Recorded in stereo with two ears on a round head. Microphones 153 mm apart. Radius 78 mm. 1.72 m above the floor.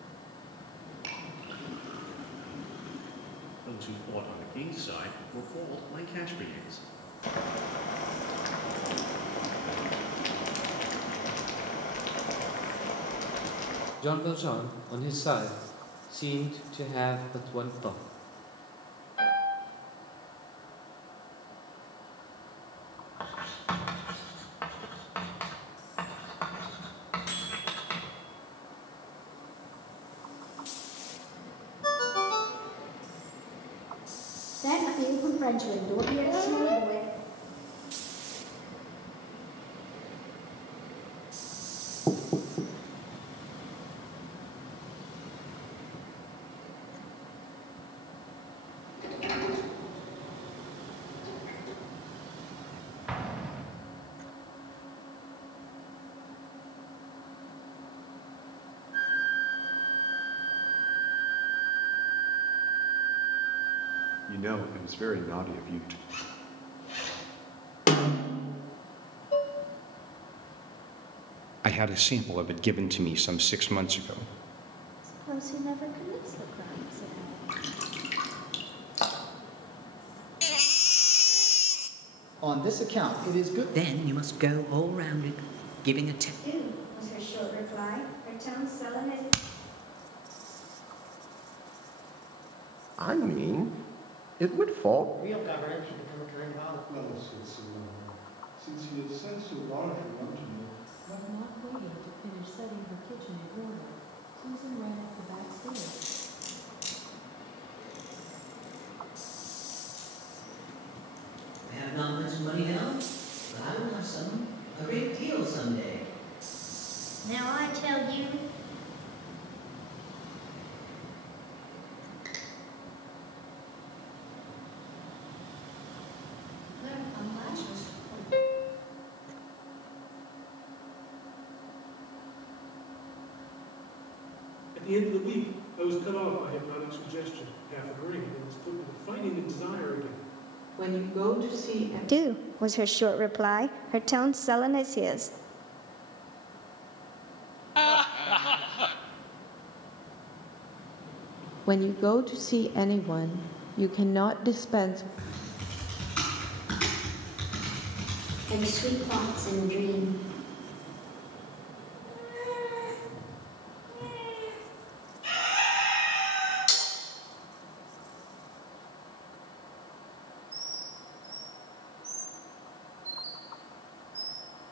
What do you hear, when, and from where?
1.0 s a clink: 30° right (ahead or behind), 6 m
3.6 s a man speaking: 60° left (ahead or behind), 3 m
7.2 s boiling: 50° left (ahead or behind), 1.6 m
14.0 s a man speaking: 25° left (ahead or behind), 1.5 m
19.2 s a piano: 30° left (ahead or behind), 4.5 m
23.2 s writing: 15° left (ahead or behind), 2 m
27.3 s a microwave: 55° left (ahead or behind), 5 m
31.8 s a ringtone: 30° left (ahead or behind), 1.3 m
34.6 s a woman speaking: 25° left (ahead or behind), 2.5 m
36.0 s a squeak: 25° left (ahead or behind), 1.9 m
42.1 s knocking: 10° left (ahead or behind), 0.7 m
49.0 s a sliding door: 45° left (ahead or behind), 5 m
53.1 s an explosion: 5° right (ahead or behind), 1.7 m
58.9 s a flute: 40° right (ahead or behind), 2 m
64.3 s a man speaking: 15° right (ahead or behind), 2.0 m
66.1 s a zipper: 45° left (ahead or behind), 2.5 m
67.9 s a snare drum: 45° left (ahead or behind), 2.5 m
69.3 s dishes clattering: 40° left (ahead or behind), 1.1 m
71.6 s a man speaking: 40° right (ahead or behind), 0.9 m
75.0 s a woman speaking: 25° right (ahead or behind), 3 m
77.5 s dripping: 45° left (ahead or behind), 1.5 m
80.4 s a baby crying: 35° left (ahead or behind), 0.6 m
82.4 s a man speaking: 30° right (ahead or behind), 2.5 m
83.8 s a man speaking: 60° right (ahead or behind), 1.1 m
86.4 s a woman speaking: 20° left (ahead or behind), 8 m
89.3 s hammering: 60° right (ahead or behind), 0.8 m
93.0 s a man speaking: 10° right (ahead or behind), 1.2 m
95.2 s a man speaking: 40° left (ahead or behind), 3 m
96.9 s a man speaking: 25° right (ahead or behind), 5.5 m
101.3 s a woman speaking: 25° right (ahead or behind), 2.5 m
106.0 s cutlery clinking: 35° left (ahead or behind), 2 m
111.7 s a man speaking: 15° left (ahead or behind), 7 m
117.2 s a woman speaking: 75° right (ahead or behind), 2.5 m
122.2 s a finger snap: 20° right (ahead or behind), 3 m
126.8 s a woman speaking: 20° right (ahead or behind), 8.5 m
128.3 s a piano: 50° left (ahead or behind), 0.7 m
134.8 s a man speaking: 45° left (ahead or behind), 5.5 m
140.8 s a woman speaking: 30° right (ahead or behind), 5.5 m
142.1 s a woman speaking: 20° right (ahead or behind), 0.6 m
147.8 s laughter: 30° left (ahead or behind), 0.7 m
151.7 s a woman speaking: 25° left (ahead or behind), 0.7 m
155.2 s typing on a keyboard: 5° left (ahead or behind), 7 m
158.5 s a woman speaking: 15° left (ahead or behind), 6 m
161.9 s a cat meowing: centre (ahead or behind), 6 m
165.2 s a bird: 30° left (ahead or behind), 9.5 m
166.7 s breaking glass: 70° left (ahead or behind), 3.5 m
170.5 s a bird: 15° right (ahead or behind), 6.5 m